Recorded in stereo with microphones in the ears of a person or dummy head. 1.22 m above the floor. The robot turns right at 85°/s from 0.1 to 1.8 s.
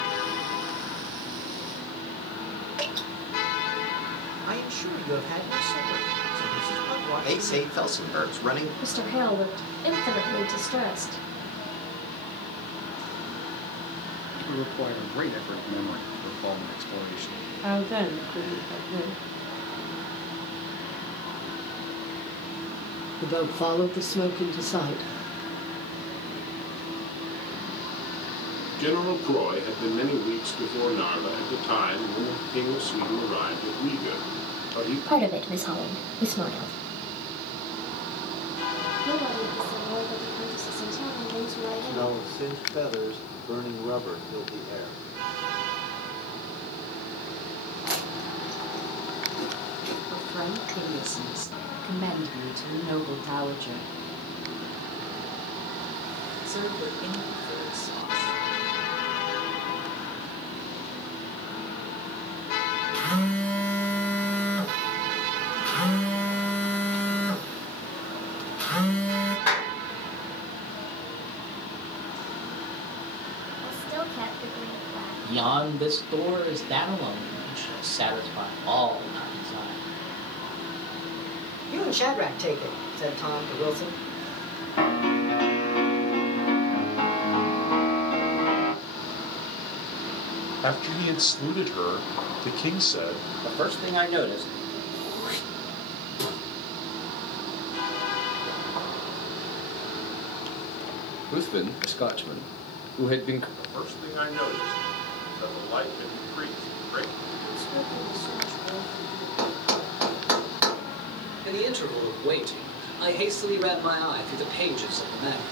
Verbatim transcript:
I am sure you have had my supper, said Missus Pugwash. Ace eight Felsenbergs running. Mister Hale looked infinitely distressed. It would require a great effort of memory to recall an exploration. How then could you have lived? The boat followed the smoke into sight. General Croy had been many weeks before Narva at the time when the King of Sweden arrived at Riga. But he... Part of it, Miss Holland. We smiled. The smell of singed feathers, burning rubber filled the air. For frank courteousness, commend me to the noble dowager. Serve with any preferred sauce. Beyond this door is that alone which shall satisfy all our desire. You and Shadrach take it, said Tom to Wilson. After he had saluted her, the king said, the first thing I noticed Ruthven, a Scotchman, who had been... The first thing I noticed that the light had increased greatly. In the interval of waiting, I hastily ran my eye through the pages of the magazine.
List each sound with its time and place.
2.8 s dripping: 5° right (ahead or behind), 1.9 m
4.5 s a man speaking: 50° right (ahead or behind), 0.6 m
7.2 s a man speaking: 70° left (ahead or behind), 0.9 m
8.8 s a woman speaking: 20° left (ahead or behind), 1.2 m
14.4 s a man speaking: 55° left (ahead or behind), 0.7 m
17.6 s a woman speaking: 5° right (ahead or behind), 0.5 m
23.2 s a woman speaking: 15° left (ahead or behind), 0.5 m
28.8 s a man speaking: 45° left (ahead or behind), 2 m
35.1 s a woman speaking: 5° right (ahead or behind), 0.6 m
39.0 s a woman speaking: 10° left (ahead or behind), 1.5 m
41.8 s a man speaking: 35° left (ahead or behind), 1.9 m
47.9 s chewing: 5° right (ahead or behind), 1.7 m
50.1 s a woman speaking: 10° right (ahead or behind), 1.0 m
56.5 s a woman speaking: 35° right (ahead or behind), 1.3 m
62.9 s a phone buzzing: 10° left (ahead or behind), 0.7 m
69.5 s a clap: 15° left (ahead or behind), 2.5 m
73.6 s a woman speaking: 10° right (ahead or behind), 0.7 m
75.2 s a man speaking: 30° right (ahead or behind), 0.6 m
81.7 s a man speaking: 10° left (ahead or behind), 2.5 m
84.8 s a piano: 35° left (ahead or behind), 0.9 m
90.6 s a man speaking: 25° left (ahead or behind), 0.7 m
93.4 s a man speaking: 25° right (ahead or behind), 0.7 m
94.9 s throat clearing: 30° left (ahead or behind), 1.4 m
101.3 s a man speaking: 40° left (ahead or behind), 0.6 m
103.6 s a man speaking: 85° left, 1.0 m
107.4 s a woman speaking: 5° right (ahead or behind), 2.5 m
109.4 s a thud: 10° right (ahead or behind), 0.7 m
111.5 s a man speaking: 60° right (ahead or behind), 1.0 m